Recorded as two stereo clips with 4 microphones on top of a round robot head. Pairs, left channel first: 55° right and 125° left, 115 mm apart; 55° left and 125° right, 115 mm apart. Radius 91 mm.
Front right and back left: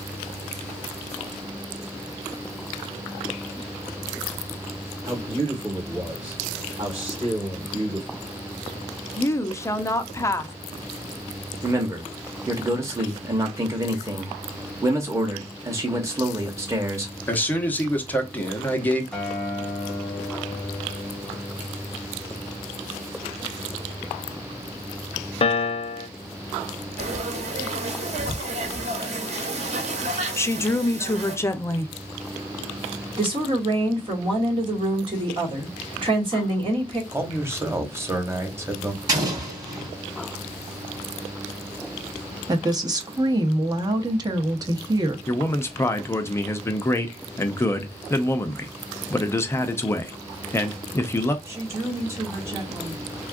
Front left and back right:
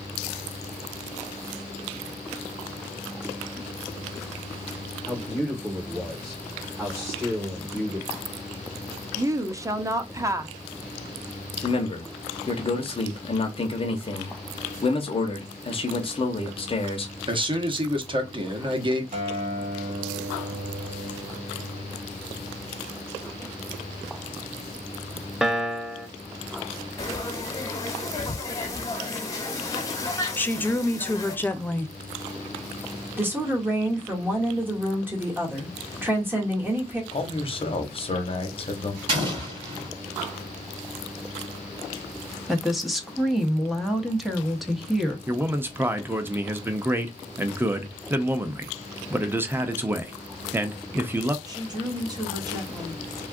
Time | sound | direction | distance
5.0 | a man speaking | 160° left | 2.5 m
9.2 | a woman speaking | 95° right | 0.6 m
11.6 | a man speaking | 70° left | 0.8 m
17.3 | a man speaking | 125° right | 0.9 m
19.1 | a guitar | 140° right | 1.2 m
25.4 | a piano | 45° right | 0.7 m
27.0 | frying | 115° left | 1.0 m
30.4 | a woman speaking | 5° right | 0.6 m
33.2 | a woman speaking | 165° left | 1.7 m
37.1 | a man speaking | 65° left | 1.0 m
39.1 | an explosion | 175° right | 2 m
42.5 | a woman speaking | 145° left | 0.8 m
45.3 | a man speaking | 85° right | 0.5 m
51.5 | a woman speaking | 170° right | 1.7 m